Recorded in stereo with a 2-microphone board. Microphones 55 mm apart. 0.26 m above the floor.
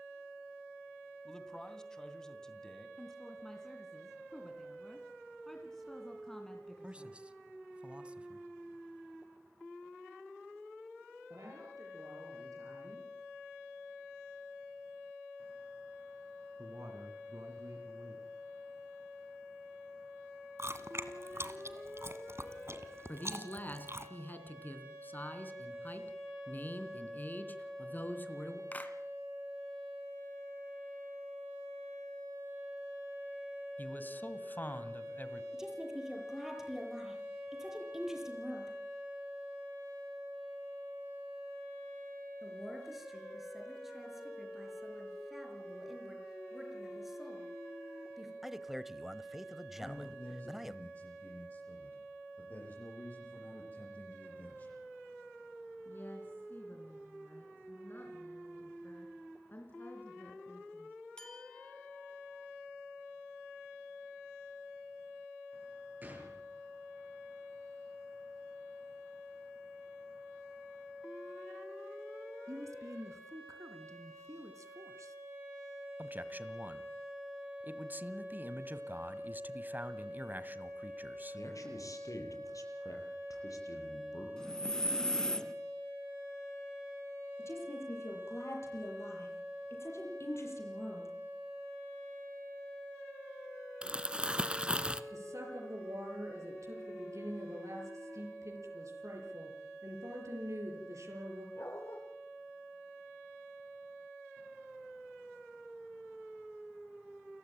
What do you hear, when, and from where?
1.2 s a man speaking: 10° left (ahead or behind), 2.5 m
3.0 s a woman speaking: 10° left (ahead or behind), 2.5 m
6.8 s a man speaking: 20° right (ahead or behind), 1.7 m
11.3 s a woman speaking: 80° right, 6 m
16.6 s a man speaking: 60° right (ahead or behind), 3 m
20.6 s chewing: 50° right (ahead or behind), 1.9 m
23.1 s a man speaking: 35° left (ahead or behind), 3 m
28.7 s a clap: 30° left (ahead or behind), 2.5 m
33.8 s a man speaking: 35° left (ahead or behind), 1.9 m
35.5 s a woman speaking: 10° right (ahead or behind), 7 m
42.4 s a woman speaking: 5° right (ahead or behind), 5.5 m
48.4 s a man speaking: 5° right (ahead or behind), 0.9 m
49.8 s a man speaking: 45° left (ahead or behind), 8 m
55.9 s a woman speaking: 40° left (ahead or behind), 3.5 m
61.2 s a clink: 15° left (ahead or behind), 5.5 m
66.0 s a gunshot: 30° right (ahead or behind), 6 m
72.5 s a woman speaking: 65° right (ahead or behind), 2.5 m
76.0 s a man speaking: 35° right (ahead or behind), 1.4 m
81.3 s a man speaking: 75° left (ahead or behind), 6 m
84.4 s breathing: 10° left (ahead or behind), 1.4 m
87.4 s a woman speaking: 55° left (ahead or behind), 8 m
93.8 s crumpling: 20° right (ahead or behind), 1.1 m
95.1 s a woman speaking: 65° right (ahead or behind), 7 m
101.5 s a dog barking: 60° left (ahead or behind), 9 m